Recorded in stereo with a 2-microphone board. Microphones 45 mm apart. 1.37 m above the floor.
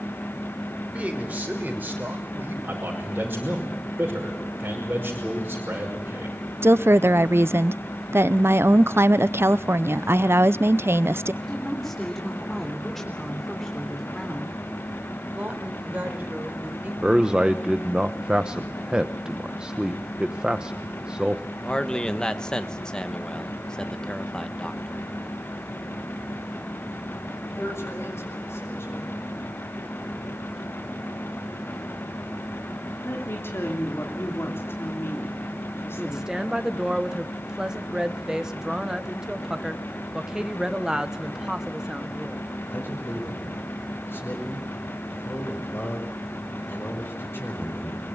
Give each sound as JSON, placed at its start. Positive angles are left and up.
{"t": 0.9, "sound": "a man speaking", "side_deg": -30, "distance_m": 4.5}
{"t": 2.6, "sound": "a man speaking", "side_deg": -40, "distance_m": 5.5}
{"t": 6.6, "sound": "a woman speaking", "side_deg": -65, "distance_m": 0.5}
{"t": 11.4, "sound": "a woman speaking", "side_deg": 5, "distance_m": 3.5}
{"t": 15.3, "sound": "a woman speaking", "side_deg": -35, "distance_m": 4.0}
{"t": 17.0, "sound": "a man speaking", "side_deg": -20, "distance_m": 0.9}
{"t": 21.6, "sound": "a man speaking", "side_deg": 20, "distance_m": 1.2}
{"t": 27.6, "sound": "a woman speaking", "side_deg": 85, "distance_m": 8.5}
{"t": 33.0, "sound": "a woman speaking", "side_deg": 70, "distance_m": 3.0}
{"t": 36.0, "sound": "a woman speaking", "side_deg": -15, "distance_m": 1.2}
{"t": 42.7, "sound": "a man speaking", "side_deg": 65, "distance_m": 5.5}